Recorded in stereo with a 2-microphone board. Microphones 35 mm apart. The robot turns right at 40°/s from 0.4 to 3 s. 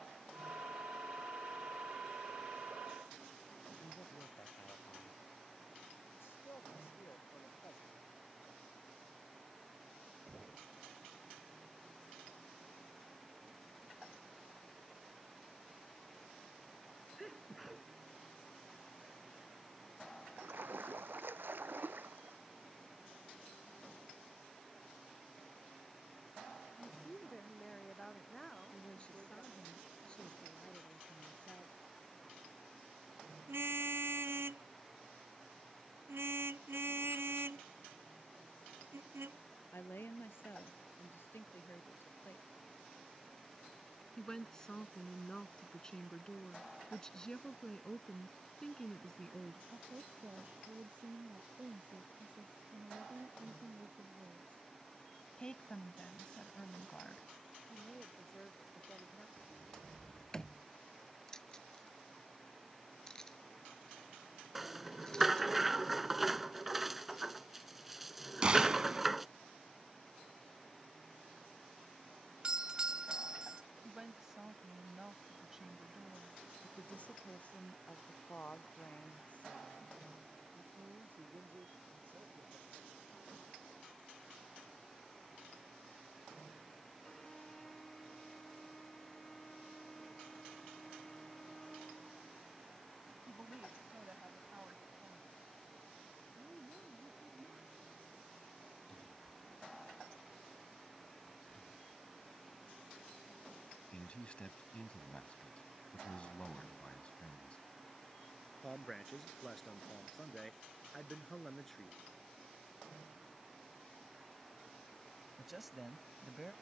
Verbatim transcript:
Un pochino attacca alla fine. Still, still for the present. You seem very merry about it now. And when she saw him, she was delighted with him and said, I lay in my cell and distinctly heard your click. He went softly and knocked at the chamber door, which Giroflée opened, thinking it was the old. I hoped so. I would soon let Félicité persist in delivering anything wicked words. Take them then, said Ermengarde. He may have deserved it, but that is not to be reasoned. Went softly and knocked at the chamber door. At the dissipation of the fog ran silence. He came to Windward to consult with the present time. He believed Sota had the power to kill him. No, no, you have not. And he stepped into the basket, which was lowered by his friends. Palm branches, blessed on Palm Sunday, had been hung on the tree. But just then, the bear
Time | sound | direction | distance
3.8 | a man speaking | 70° left (ahead or behind) | ?
6.1 | a man speaking | 85° left | ?
10.3 | knocking | 45° right (ahead or behind) | ?
17.2 | a sneeze | centre (ahead or behind) | ?
20.4 | a splash | 65° right (ahead or behind) | ?
26.8 | a woman speaking | 5° left (ahead or behind) | ?
28.7 | a woman speaking | 25° left (ahead or behind) | ?
33.5 | a car horn | 85° right | ?
39.7 | a woman speaking | 75° left (ahead or behind) | ?
44.2 | a woman speaking | 20° left (ahead or behind) | ?
49.7 | a woman speaking | 50° right (ahead or behind) | ?
55.4 | a woman speaking | 25° left (ahead or behind) | ?
57.7 | a woman speaking | 10° left (ahead or behind) | ?
59.4 | a sliding door | 15° left (ahead or behind) | ?
61.3 | keys jangling | 15° left (ahead or behind) | ?
64.5 | a rattle | 5° right (ahead or behind) | ?
68.4 | a gunshot | 25° right (ahead or behind) | ?
72.4 | a doorbell | 20° right (ahead or behind) | ?
73.8 | a woman speaking | 15° right (ahead or behind) | ?
76.6 | a woman speaking | 40° left (ahead or behind) | ?
80.5 | a man speaking | 55° right (ahead or behind) | ?
87.0 | a violin | 15° left (ahead or behind) | ?
93.3 | a woman speaking | 30° right (ahead or behind) | ?
96.4 | a woman speaking | 5° right (ahead or behind) | ?
98.9 | a cupboard door | 5° left (ahead or behind) | ?
103.9 | a man speaking | 35° left (ahead or behind) | ?
108.6 | a man speaking | 5° left (ahead or behind) | ?
115.4 | a man speaking | 5° right (ahead or behind) | ?